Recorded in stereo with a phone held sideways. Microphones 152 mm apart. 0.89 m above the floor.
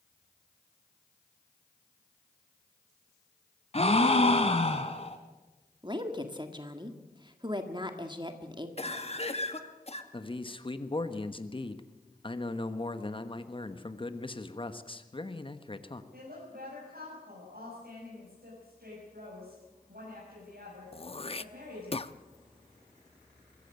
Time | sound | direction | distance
3.7 | a gasp | 40° left (ahead or behind) | 1.9 m
5.8 | a woman speaking | 30° right (ahead or behind) | 1.7 m
8.8 | a cough | 45° left (ahead or behind) | 2.0 m
10.1 | a man speaking | 35° left (ahead or behind) | 1.3 m
16.1 | a woman speaking | 85° right | 6.5 m
20.9 | throat clearing | 40° left (ahead or behind) | 0.6 m